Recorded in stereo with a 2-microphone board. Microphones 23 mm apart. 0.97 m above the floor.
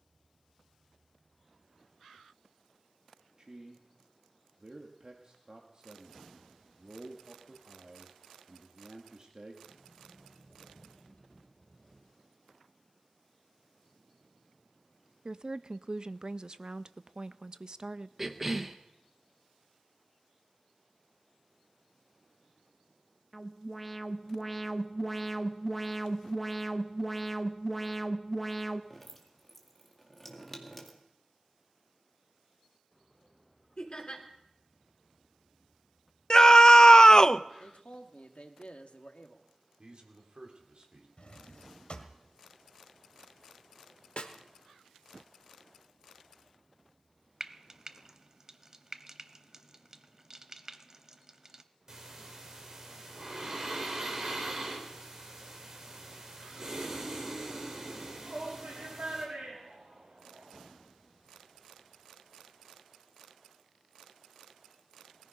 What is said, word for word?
She, there Peck stopped suddenly, rolled up her eyes, and began to stagger. Your third conclusion brings us round to the point whence we started. No! They told me they did as they were able. These were the first of the species.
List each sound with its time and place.
3.4 s a man speaking: 45° right (ahead or behind), 1.7 m
9.7 s a sliding door: 55° left (ahead or behind), 3.5 m
15.2 s a woman speaking: 35° right (ahead or behind), 0.6 m
18.2 s a cough: 20° right (ahead or behind), 0.8 m
23.3 s an alarm: 10° left (ahead or behind), 0.8 m
28.9 s dripping: 5° left (ahead or behind), 2 m
33.8 s laughter: 45° left (ahead or behind), 3.5 m
36.3 s a scream: 35° left (ahead or behind), 0.5 m
37.6 s a man speaking: 80° left, 1.6 m
39.8 s a man speaking: 55° right (ahead or behind), 3 m
41.2 s a drawer: 55° left (ahead or behind), 1.7 m
44.2 s a snare drum: 60° left (ahead or behind), 1.2 m
47.4 s frying: 25° right (ahead or behind), 0.8 m
51.9 s breathing: 30° right (ahead or behind), 3.5 m
58.2 s a shout: 80° right, 6 m